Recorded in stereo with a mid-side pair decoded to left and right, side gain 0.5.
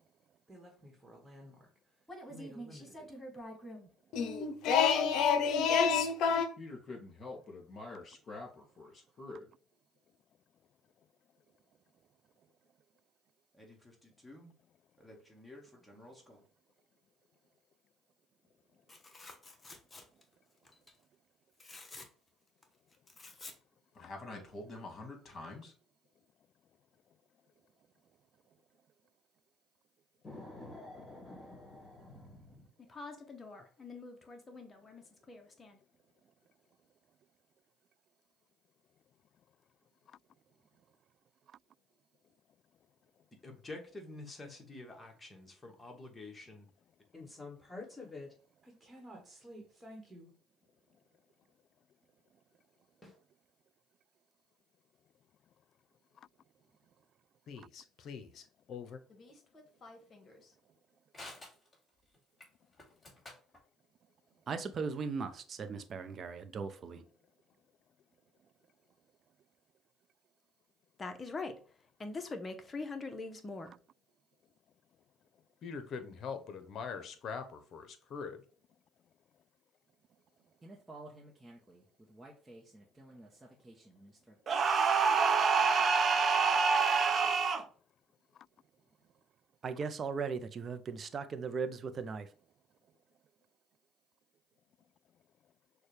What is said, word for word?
They left me for a landmark. When it was evening, she said to her bridegroom, Peter couldn't help but admire Scrapper for his courage. eighteen fifty-two, electioneered for General Scott. But haven't I told them a hundred times? They paused at the door and then moved towards the window where Missus Clear was standing. The objective necessity of actions from obligation. In some parts of it, I cannot sleep, thank you. Please, please, over. The beast with five fingers. I suppose we must, said Miss Berengaria dolefully. That is right, and this would make three hundred leagues more. Peter couldn't help but admire Scrapper for his courage. Kenneth followed him mechanically, with white face and a feeling of suffocation in his throat. I guess already that you have been stuck in the ribs with a knife.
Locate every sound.
0.5 s a woman speaking: 15° right, 1.4 m
2.1 s a woman speaking: 10° left, 3 m
4.1 s singing: 70° left, 0.6 m
6.6 s a man speaking: 45° left, 2.5 m
13.5 s a man speaking: 10° left, 1.6 m
18.9 s tearing paper: 20° left, 0.8 m
23.9 s a man speaking: 40° left, 2 m
30.2 s an explosion: 40° left, 3 m
32.8 s a woman speaking: 25° left, 0.8 m
43.3 s a man speaking: 20° left, 1.4 m
47.1 s a woman speaking: 15° left, 2.5 m
48.6 s a woman speaking: 20° right, 1.3 m
53.0 s a snare drum: 15° left, 1.7 m
57.5 s a man speaking: 60° left, 0.7 m
59.1 s a woman speaking: 40° left, 1.4 m
61.1 s crushing: 20° left, 2.5 m
64.5 s a man speaking: 45° right, 0.6 m
71.0 s a woman speaking: 25° left, 0.8 m
75.6 s a man speaking: 55° left, 0.8 m
80.6 s a man speaking: 15° right, 0.8 m
84.5 s a scream: 45° right, 0.7 m
89.6 s a man speaking: 40° right, 0.5 m